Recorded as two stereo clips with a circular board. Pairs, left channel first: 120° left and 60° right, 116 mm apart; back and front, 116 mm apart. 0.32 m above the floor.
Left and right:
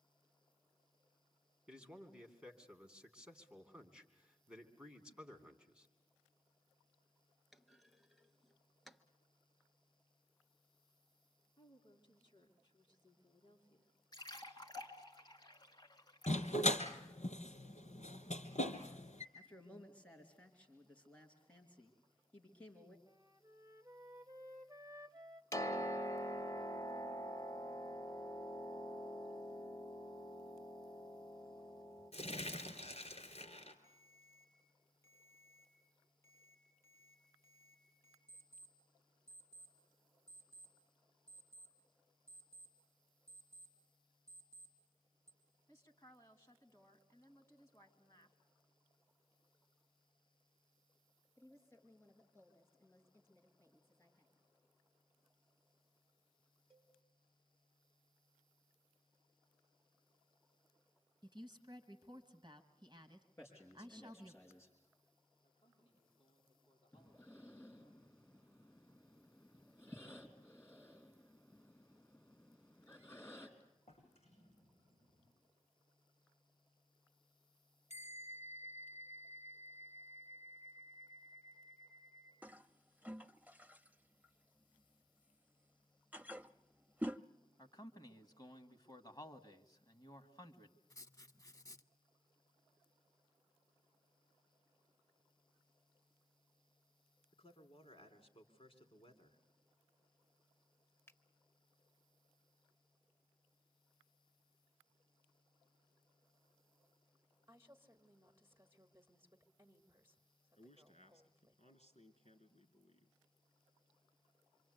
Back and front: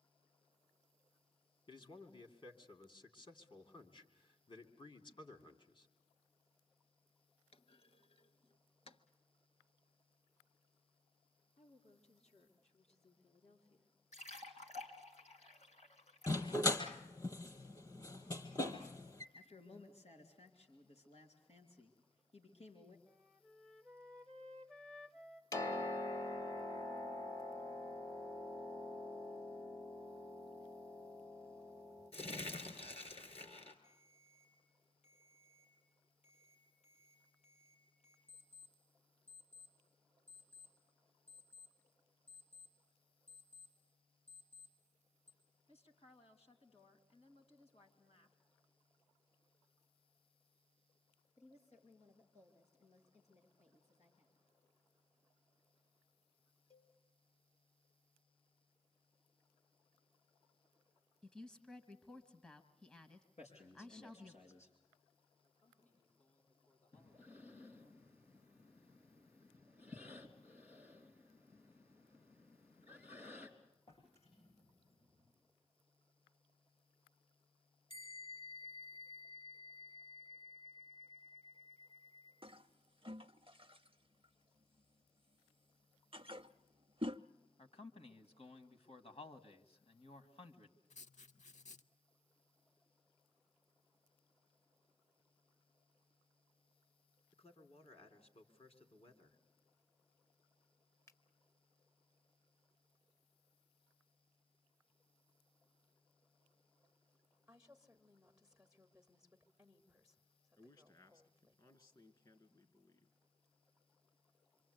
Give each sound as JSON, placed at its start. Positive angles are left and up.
{"t": 1.7, "sound": "a man speaking", "azimuth_deg": -140, "distance_m": 3.0}
{"t": 7.5, "sound": "a clunk", "azimuth_deg": -150, "distance_m": 1.1}
{"t": 11.6, "sound": "a woman speaking", "azimuth_deg": 165, "distance_m": 4.5}
{"t": 14.1, "sound": "a splash", "azimuth_deg": 175, "distance_m": 2.5}
{"t": 16.3, "sound": "a dog barking", "azimuth_deg": 120, "distance_m": 2.0}
{"t": 19.4, "sound": "a man speaking", "azimuth_deg": -160, "distance_m": 4.0}
{"t": 23.1, "sound": "a flute", "azimuth_deg": -90, "distance_m": 1.1}
{"t": 25.5, "sound": "a piano", "azimuth_deg": 155, "distance_m": 1.7}
{"t": 32.1, "sound": "crumpling", "azimuth_deg": 150, "distance_m": 3.5}
{"t": 33.8, "sound": "a ringtone", "azimuth_deg": -170, "distance_m": 7.5}
{"t": 38.3, "sound": "an alarm clock", "azimuth_deg": -175, "distance_m": 4.5}
{"t": 45.7, "sound": "a woman speaking", "azimuth_deg": -175, "distance_m": 3.0}
{"t": 51.4, "sound": "a woman speaking", "azimuth_deg": -170, "distance_m": 5.5}
{"t": 56.7, "sound": "a cowbell", "azimuth_deg": -140, "distance_m": 6.0}
{"t": 61.2, "sound": "a woman speaking", "azimuth_deg": -100, "distance_m": 1.7}
{"t": 63.4, "sound": "a man speaking", "azimuth_deg": -170, "distance_m": 5.0}
{"t": 65.4, "sound": "a man speaking", "azimuth_deg": 170, "distance_m": 8.5}
{"t": 66.9, "sound": "breathing", "azimuth_deg": -170, "distance_m": 3.5}
{"t": 73.9, "sound": "a drawer", "azimuth_deg": 150, "distance_m": 9.0}
{"t": 77.9, "sound": "a bell", "azimuth_deg": 135, "distance_m": 4.5}
{"t": 82.4, "sound": "a toilet flushing", "azimuth_deg": 15, "distance_m": 0.5}
{"t": 87.6, "sound": "a man speaking", "azimuth_deg": 175, "distance_m": 2.0}
{"t": 90.9, "sound": "writing", "azimuth_deg": 180, "distance_m": 0.5}
{"t": 97.3, "sound": "a man speaking", "azimuth_deg": 155, "distance_m": 3.5}
{"t": 101.1, "sound": "a finger snap", "azimuth_deg": 170, "distance_m": 0.9}
{"t": 107.5, "sound": "a woman speaking", "azimuth_deg": -70, "distance_m": 1.4}
{"t": 110.6, "sound": "a man speaking", "azimuth_deg": 130, "distance_m": 3.0}